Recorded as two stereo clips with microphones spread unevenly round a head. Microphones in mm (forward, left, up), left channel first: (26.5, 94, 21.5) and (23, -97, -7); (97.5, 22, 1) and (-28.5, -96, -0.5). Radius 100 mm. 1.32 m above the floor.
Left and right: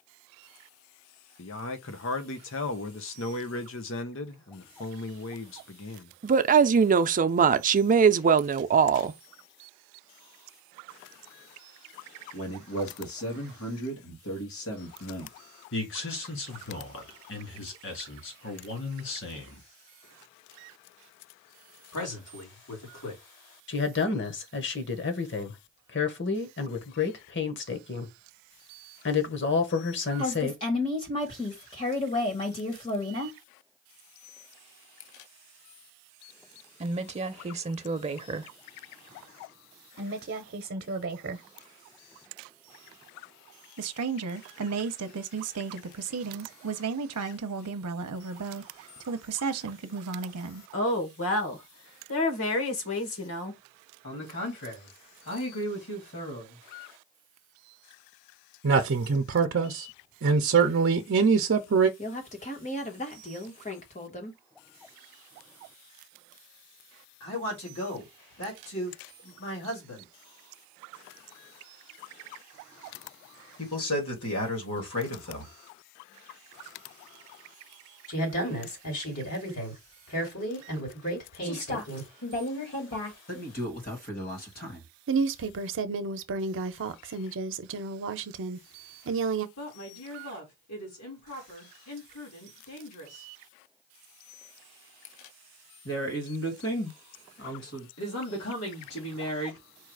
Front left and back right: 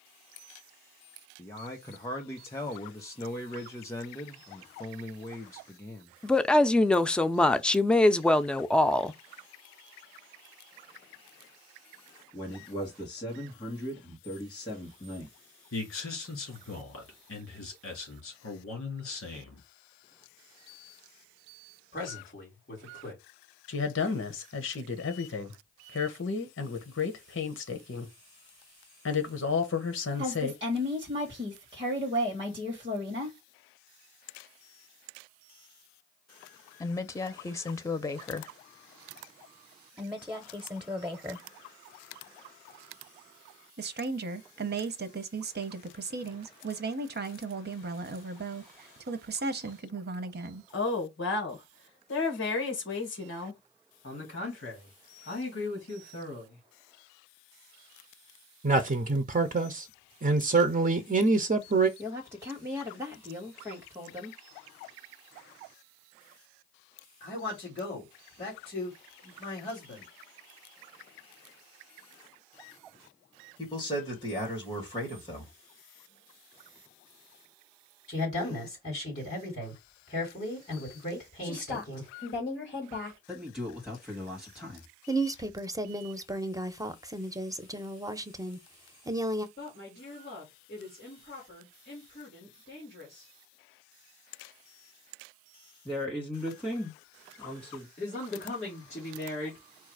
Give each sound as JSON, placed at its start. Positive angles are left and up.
{"t": 1.4, "sound": "a man speaking", "azimuth_deg": 120, "distance_m": 0.8}
{"t": 6.2, "sound": "a woman speaking", "azimuth_deg": -40, "distance_m": 0.5}
{"t": 12.3, "sound": "a man speaking", "azimuth_deg": 115, "distance_m": 1.4}
{"t": 15.7, "sound": "a man speaking", "azimuth_deg": 70, "distance_m": 2.5}
{"t": 21.9, "sound": "a man speaking", "azimuth_deg": 95, "distance_m": 2.0}
{"t": 23.7, "sound": "a woman speaking", "azimuth_deg": 60, "distance_m": 1.2}
{"t": 30.2, "sound": "a woman speaking", "azimuth_deg": 155, "distance_m": 1.3}
{"t": 36.8, "sound": "a woman speaking", "azimuth_deg": -30, "distance_m": 0.7}
{"t": 40.0, "sound": "a woman speaking", "azimuth_deg": -60, "distance_m": 0.8}
{"t": 43.8, "sound": "a woman speaking", "azimuth_deg": -110, "distance_m": 0.7}
{"t": 50.7, "sound": "a woman speaking", "azimuth_deg": 75, "distance_m": 1.6}
{"t": 54.0, "sound": "a man speaking", "azimuth_deg": 80, "distance_m": 3.0}
{"t": 58.6, "sound": "a man speaking", "azimuth_deg": -95, "distance_m": 0.6}
{"t": 62.0, "sound": "a woman speaking", "azimuth_deg": 145, "distance_m": 1.2}
{"t": 67.2, "sound": "a man speaking", "azimuth_deg": 110, "distance_m": 2.5}
{"t": 73.6, "sound": "a man speaking", "azimuth_deg": 115, "distance_m": 2.0}
{"t": 78.1, "sound": "a woman speaking", "azimuth_deg": 100, "distance_m": 3.5}
{"t": 81.4, "sound": "a woman speaking", "azimuth_deg": 90, "distance_m": 2.5}
{"t": 83.3, "sound": "a man speaking", "azimuth_deg": 135, "distance_m": 1.6}
{"t": 85.1, "sound": "a woman speaking", "azimuth_deg": -65, "distance_m": 0.7}
{"t": 89.6, "sound": "a woman speaking", "azimuth_deg": 90, "distance_m": 2.5}
{"t": 95.8, "sound": "a woman speaking", "azimuth_deg": 125, "distance_m": 2.0}
{"t": 98.0, "sound": "a woman speaking", "azimuth_deg": 105, "distance_m": 2.0}